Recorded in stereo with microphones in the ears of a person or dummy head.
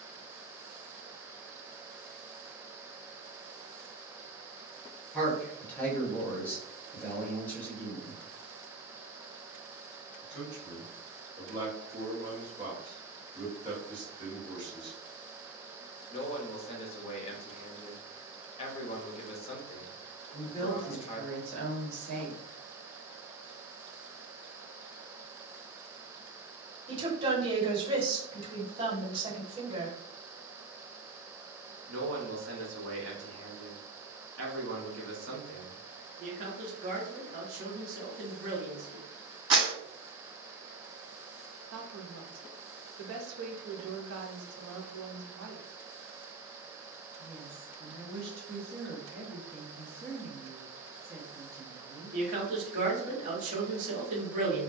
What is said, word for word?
Hark, the tiger roars, the valley answers again. Coachman, a black form on his box, whipped up his thin horses. No one will send us away empty-handed. Everyone will give us something. We build it for its own sake. He took Don Diego's wrist between thumb and second finger. No one will send us away empty-handed. Everyone will give us something. The accomplished guardsman outshowed himself in brilliancy. Halpern loves it. The best way to adore God is to love one's wife. Yes, and I wish to preserve everything concerning you, said Martin. The accomplished guardsman outshowed himself in brilliancy.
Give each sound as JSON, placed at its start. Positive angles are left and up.
{"t": 5.1, "sound": "a man speaking", "side_deg": 5, "distance_m": 1.2}
{"t": 10.2, "sound": "a man speaking", "side_deg": -30, "distance_m": 1.4}
{"t": 16.1, "sound": "a man speaking", "side_deg": 35, "distance_m": 0.8}
{"t": 20.3, "sound": "a woman speaking", "side_deg": -45, "distance_m": 1.4}
{"t": 26.9, "sound": "a woman speaking", "side_deg": -40, "distance_m": 1.5}
{"t": 31.9, "sound": "a man speaking", "side_deg": -70, "distance_m": 1.1}
{"t": 36.2, "sound": "a man speaking", "side_deg": -55, "distance_m": 0.8}
{"t": 39.5, "sound": "a clap", "side_deg": -35, "distance_m": 1.8}
{"t": 41.7, "sound": "a woman speaking", "side_deg": -80, "distance_m": 0.7}
{"t": 47.2, "sound": "a woman speaking", "side_deg": -15, "distance_m": 0.7}
{"t": 52.1, "sound": "a man speaking", "side_deg": -50, "distance_m": 1.2}